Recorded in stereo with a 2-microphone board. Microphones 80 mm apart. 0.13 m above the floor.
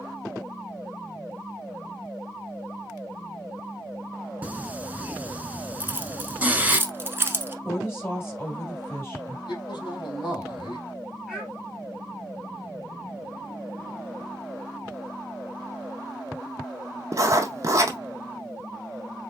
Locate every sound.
4.4 s singing: 20° right (ahead or behind), 0.7 m
5.8 s keys jangling: 30° right (ahead or behind), 0.9 m
7.7 s a woman speaking: 30° left (ahead or behind), 2.5 m
9.5 s a man speaking: 70° left (ahead or behind), 3 m
11.3 s a child speaking: centre (ahead or behind), 1.2 m
17.1 s writing: 40° right (ahead or behind), 1.0 m